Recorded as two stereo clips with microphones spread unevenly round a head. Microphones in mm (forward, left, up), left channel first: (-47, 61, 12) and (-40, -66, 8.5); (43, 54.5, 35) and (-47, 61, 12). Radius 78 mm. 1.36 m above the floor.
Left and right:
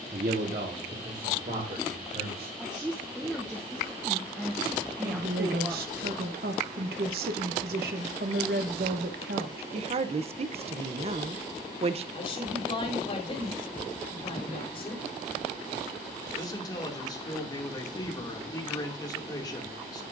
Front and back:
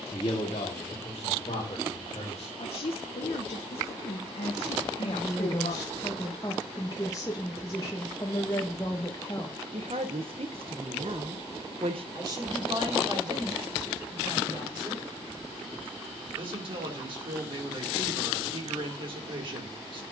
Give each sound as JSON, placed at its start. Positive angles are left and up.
{"t": 0.1, "sound": "a man speaking", "azimuth_deg": -60, "distance_m": 1.2}
{"t": 2.6, "sound": "a woman speaking", "azimuth_deg": -5, "distance_m": 0.8}
{"t": 5.0, "sound": "a woman speaking", "azimuth_deg": -70, "distance_m": 1.1}
{"t": 9.7, "sound": "a woman speaking", "azimuth_deg": -125, "distance_m": 0.7}
{"t": 12.1, "sound": "a woman speaking", "azimuth_deg": 140, "distance_m": 4.5}
{"t": 16.4, "sound": "a man speaking", "azimuth_deg": 155, "distance_m": 2.5}